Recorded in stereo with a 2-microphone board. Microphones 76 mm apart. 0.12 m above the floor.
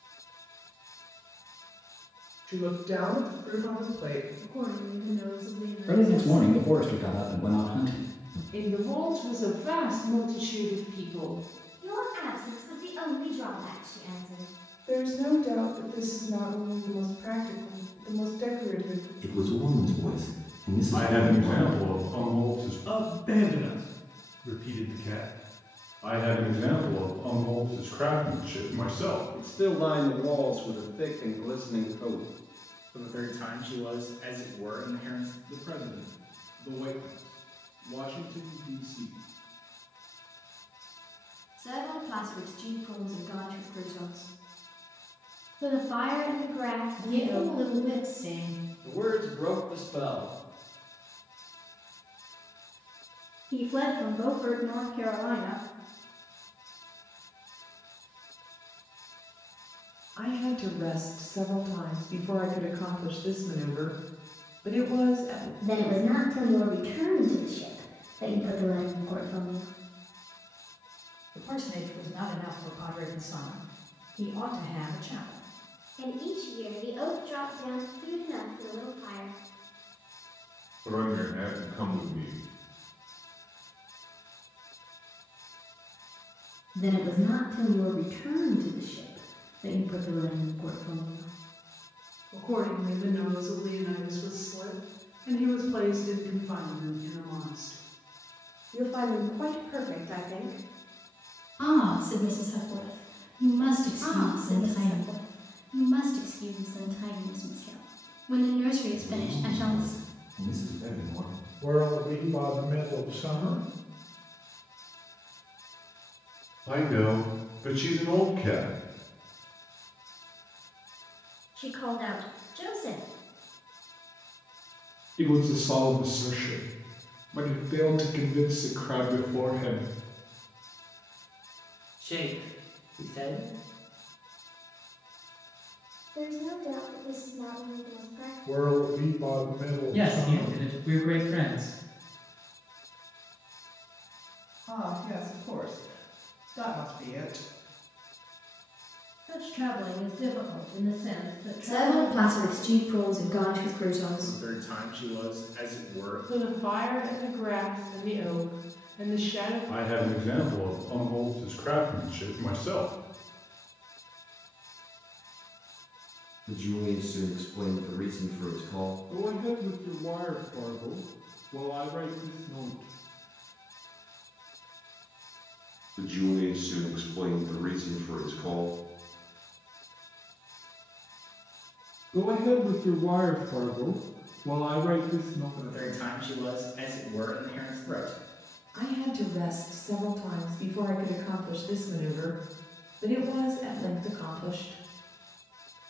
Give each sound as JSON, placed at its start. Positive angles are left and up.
{"t": 2.5, "sound": "a woman speaking", "side_deg": -50, "distance_m": 1.7}
{"t": 4.4, "sound": "a woman speaking", "side_deg": -40, "distance_m": 1.4}
{"t": 5.9, "sound": "a man speaking", "side_deg": 30, "distance_m": 1.3}
{"t": 8.5, "sound": "a woman speaking", "side_deg": -20, "distance_m": 1.8}
{"t": 11.8, "sound": "a woman speaking", "side_deg": -40, "distance_m": 1.7}
{"t": 14.9, "sound": "a woman speaking", "side_deg": 15, "distance_m": 1.4}
{"t": 19.2, "sound": "a man speaking", "side_deg": -10, "distance_m": 1.7}
{"t": 20.9, "sound": "a man speaking", "side_deg": 15, "distance_m": 1.3}
{"t": 22.9, "sound": "a man speaking", "side_deg": 25, "distance_m": 1.9}
{"t": 26.0, "sound": "a man speaking", "side_deg": -20, "distance_m": 1.2}
{"t": 29.3, "sound": "a man speaking", "side_deg": 20, "distance_m": 1.1}
{"t": 32.9, "sound": "a man speaking", "side_deg": -25, "distance_m": 1.3}
{"t": 35.5, "sound": "a man speaking", "side_deg": -20, "distance_m": 1.5}
{"t": 41.6, "sound": "a woman speaking", "side_deg": 5, "distance_m": 1.1}
{"t": 45.6, "sound": "a woman speaking", "side_deg": -15, "distance_m": 1.4}
{"t": 47.0, "sound": "a woman speaking", "side_deg": -35, "distance_m": 2.0}
{"t": 48.8, "sound": "a man speaking", "side_deg": 15, "distance_m": 1.1}
{"t": 53.5, "sound": "a woman speaking", "side_deg": -20, "distance_m": 1.2}
{"t": 60.2, "sound": "a woman speaking", "side_deg": 10, "distance_m": 1.1}
{"t": 65.6, "sound": "a woman speaking", "side_deg": -40, "distance_m": 1.8}
{"t": 71.3, "sound": "a man speaking", "side_deg": -50, "distance_m": 2.0}
{"t": 76.0, "sound": "a woman speaking", "side_deg": -15, "distance_m": 1.7}
{"t": 80.8, "sound": "a man speaking", "side_deg": -40, "distance_m": 1.9}
{"t": 86.8, "sound": "a woman speaking", "side_deg": 35, "distance_m": 1.8}
{"t": 92.3, "sound": "a woman speaking", "side_deg": -10, "distance_m": 1.7}
{"t": 98.7, "sound": "a woman speaking", "side_deg": -30, "distance_m": 1.5}
{"t": 101.6, "sound": "a woman speaking", "side_deg": 25, "distance_m": 1.6}
{"t": 104.0, "sound": "a woman speaking", "side_deg": -15, "distance_m": 1.2}
{"t": 108.9, "sound": "a man speaking", "side_deg": -50, "distance_m": 1.8}
{"t": 111.6, "sound": "a man speaking", "side_deg": -35, "distance_m": 1.7}
{"t": 116.7, "sound": "a man speaking", "side_deg": 10, "distance_m": 1.8}
{"t": 121.6, "sound": "a woman speaking", "side_deg": 15, "distance_m": 1.2}
{"t": 125.2, "sound": "a man speaking", "side_deg": 0, "distance_m": 1.2}
{"t": 132.0, "sound": "a woman speaking", "side_deg": 25, "distance_m": 1.2}
{"t": 136.2, "sound": "a woman speaking", "side_deg": -55, "distance_m": 1.9}
{"t": 138.5, "sound": "a man speaking", "side_deg": 15, "distance_m": 1.6}
{"t": 139.9, "sound": "a man speaking", "side_deg": -10, "distance_m": 1.5}
{"t": 144.7, "sound": "a woman speaking", "side_deg": 5, "distance_m": 1.5}
{"t": 149.3, "sound": "a woman speaking", "side_deg": -10, "distance_m": 1.5}
{"t": 151.6, "sound": "a woman speaking", "side_deg": 40, "distance_m": 1.3}
{"t": 154.2, "sound": "a man speaking", "side_deg": -5, "distance_m": 1.2}
{"t": 156.3, "sound": "a woman speaking", "side_deg": -10, "distance_m": 1.4}
{"t": 159.7, "sound": "a man speaking", "side_deg": 15, "distance_m": 1.3}
{"t": 166.5, "sound": "a man speaking", "side_deg": 10, "distance_m": 1.9}
{"t": 169.1, "sound": "a man speaking", "side_deg": 25, "distance_m": 1.8}
{"t": 176.0, "sound": "a man speaking", "side_deg": -15, "distance_m": 1.1}
{"t": 182.1, "sound": "a man speaking", "side_deg": 25, "distance_m": 1.8}
{"t": 185.6, "sound": "a man speaking", "side_deg": 25, "distance_m": 1.3}
{"t": 188.7, "sound": "a woman speaking", "side_deg": -45, "distance_m": 2.0}